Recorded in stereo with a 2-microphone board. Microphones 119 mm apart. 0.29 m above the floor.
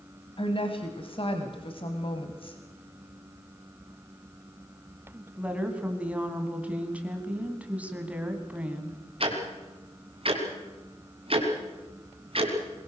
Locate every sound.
0.4 s a woman speaking: 50° left (ahead or behind), 1.9 m
5.4 s a woman speaking: 15° right (ahead or behind), 3 m
9.2 s ticking: 55° right (ahead or behind), 3 m